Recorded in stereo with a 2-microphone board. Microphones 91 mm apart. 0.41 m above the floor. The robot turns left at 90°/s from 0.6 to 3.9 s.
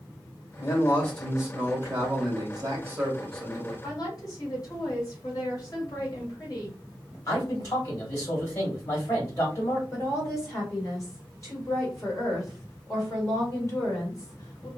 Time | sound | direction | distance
0.6 | a man speaking | 60° left | 1.3 m
3.8 | a woman speaking | 50° left (ahead or behind) | 1.4 m
7.3 | a man speaking | 45° left (ahead or behind) | 2 m
9.9 | a woman speaking | 40° left (ahead or behind) | 1.6 m